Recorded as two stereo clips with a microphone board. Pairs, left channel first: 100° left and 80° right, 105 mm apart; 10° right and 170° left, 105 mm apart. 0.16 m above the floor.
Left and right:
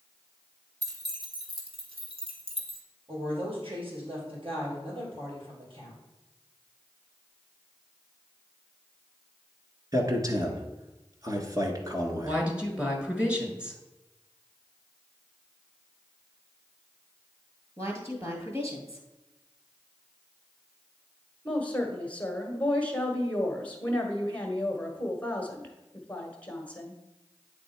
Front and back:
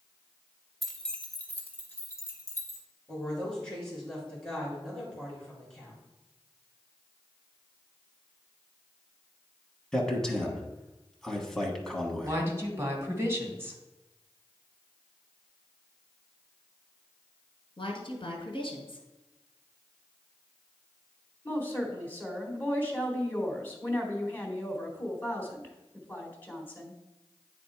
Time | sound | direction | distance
0.8 | keys jangling | 100° right | 1.0 m
3.1 | a woman speaking | 95° right | 3.5 m
9.9 | a man speaking | 90° right | 1.3 m
12.2 | a woman speaking | 150° right | 1.6 m
17.8 | a woman speaking | 25° right | 1.9 m
21.4 | a woman speaking | 40° left | 1.3 m